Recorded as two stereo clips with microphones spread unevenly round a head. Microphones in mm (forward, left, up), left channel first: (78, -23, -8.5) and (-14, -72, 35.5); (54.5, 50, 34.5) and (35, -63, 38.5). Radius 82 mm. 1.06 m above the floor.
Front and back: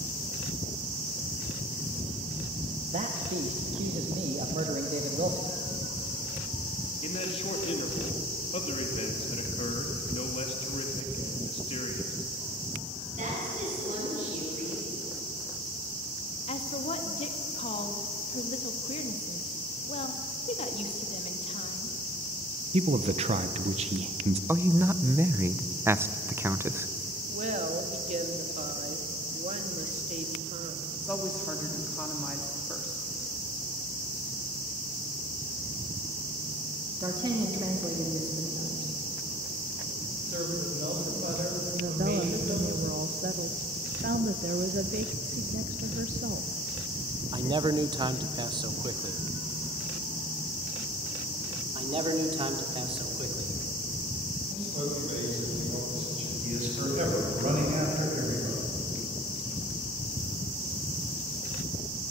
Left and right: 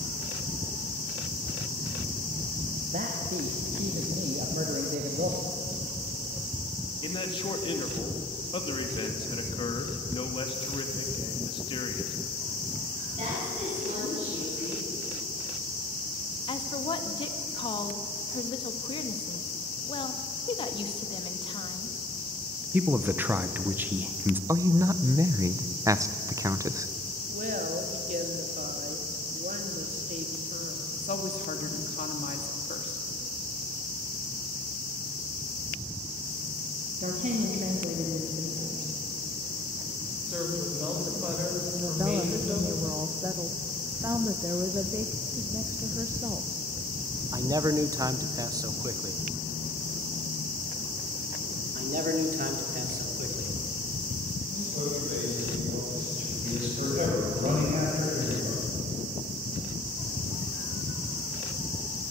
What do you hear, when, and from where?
2.9 s a man speaking: 130° right, 1.6 m
7.0 s a man speaking: 40° left, 2.5 m
13.2 s a woman speaking: 150° right, 10 m
16.5 s a woman speaking: 40° left, 1.9 m
22.7 s a man speaking: 165° right, 0.8 m
24.5 s a man speaking: 60° right, 0.8 m
27.3 s a woman speaking: 130° right, 1.9 m
30.9 s a woman speaking: 110° left, 2 m
37.0 s a woman speaking: 95° right, 2.5 m
40.2 s a woman speaking: 175° left, 4.5 m
41.7 s a woman speaking: 170° right, 0.6 m
47.3 s a man speaking: 100° right, 0.8 m
51.8 s a man speaking: 115° right, 2.5 m
54.5 s a man speaking: 130° right, 8.5 m
56.4 s a man speaking: 145° right, 6 m